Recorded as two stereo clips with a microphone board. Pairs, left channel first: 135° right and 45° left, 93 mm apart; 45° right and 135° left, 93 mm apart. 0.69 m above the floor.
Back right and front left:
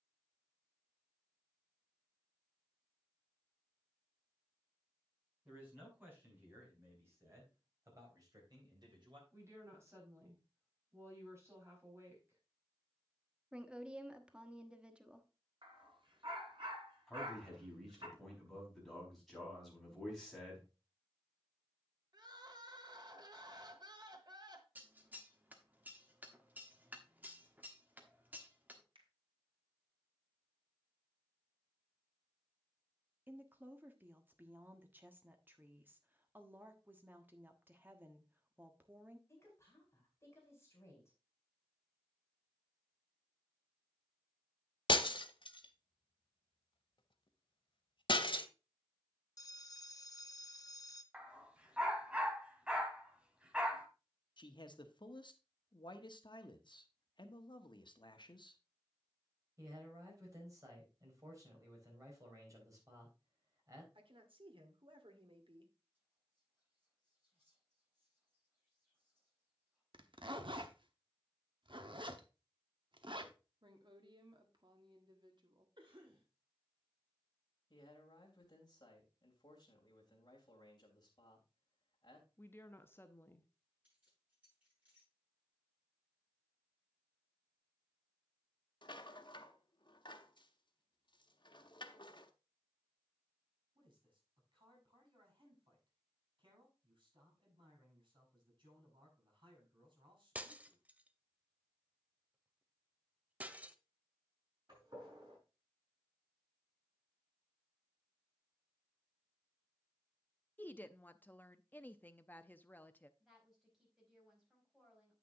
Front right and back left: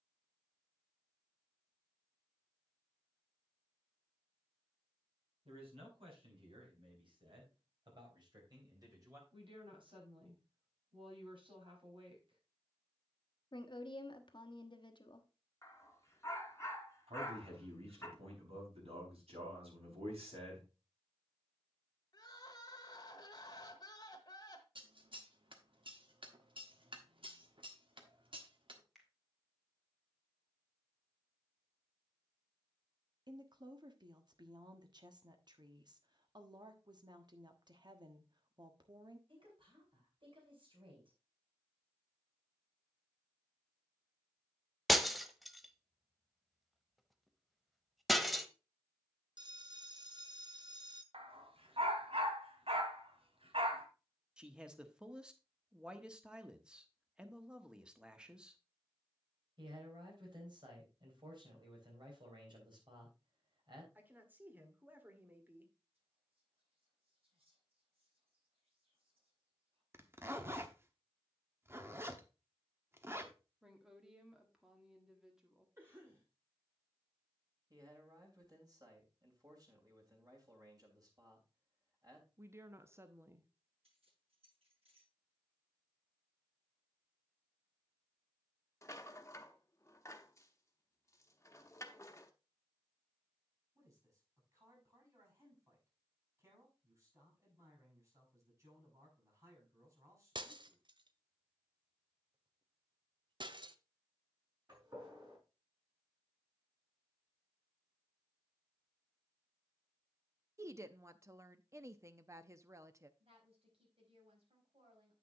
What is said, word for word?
There is no question here, it may be said, about restricting individuality. We dare not suddenly, while you are still half awake, bring odium upon the individual. Hardly had he reached a point above the dog's jaws when a voice said, In the clover fields beyond the chestnut trees, a lark was mounting up to heaven while pouring. Think of Papa. Think of his straight. She has the fullest, whitest eyelids and the loveliest lashes. He had arrived within sight, and fortunately within rifle range of the spot. At I cannot see him, whoever he may be. Bring odium upon the individual. He had arrived within sight, and fortunately within rifle range of the spot. At we dare not suddenly. What is this, a card party or a hen fight? Carol, you stop admiring yourself as the Joan of Arc with the hired girls, or I'll smash you. He didn't want to learn anything about his relative. That was to keep the dear ones from quarreling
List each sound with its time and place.
5.5 s a man speaking: 120° left, 6.5 m; by 9.2 s 80° left, 3.5 m
9.3 s a woman speaking: 105° left, 4 m
13.5 s a woman speaking: 30° right, 1.0 m
15.6 s a dog barking: 15° left, 2 m
17.1 s a man speaking: 135° left, 5 m
22.1 s crying: 5° left, 1.2 m
24.8 s scissors: 115° left, 1.2 m
28.9 s a finger snap: 45° left, 1.9 m
33.3 s a woman speaking: 110° left, 1.2 m
39.3 s a woman speaking: 165° left, 3.5 m
44.9 s breaking glass: 135° right, 0.7 m
49.4 s a bell: 175° left, 0.6 m
51.1 s a dog barking: 125° left, 1.4 m
54.4 s a man speaking: 145° right, 1.1 m
59.6 s a man speaking: 100° left, 4 m
64.0 s a man speaking: 65° left, 1.7 m
65.9 s whispering: 115° left, 7 m
69.9 s a zipper: 70° left, 0.9 m
73.6 s a woman speaking: 50° left, 1.7 m
75.8 s a cough: 70° left, 1.6 m
77.7 s a man speaking: 175° right, 3 m
82.4 s a woman speaking: 175° left, 0.6 m
83.8 s keys jangling: 120° left, 7 m
88.8 s a rattle: 105° right, 0.8 m
93.8 s a man speaking: 80° left, 5.5 m
100.3 s breaking glass: 115° left, 0.6 m
104.7 s a gunshot: 90° left, 5 m
110.6 s a woman speaking: 170° left, 0.6 m
113.2 s a woman speaking: 130° left, 5 m